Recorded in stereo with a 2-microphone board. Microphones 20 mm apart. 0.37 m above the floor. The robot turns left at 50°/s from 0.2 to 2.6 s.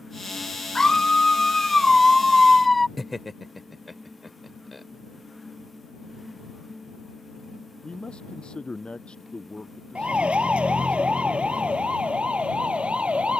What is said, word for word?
We must consider next the work of the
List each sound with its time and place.
0.8 s a scream: 30° left (ahead or behind); by 2.9 s 10° left (ahead or behind)
3.0 s laughter: centre (ahead or behind)
7.8 s a man speaking: 55° left (ahead or behind)
9.9 s a siren: 80° right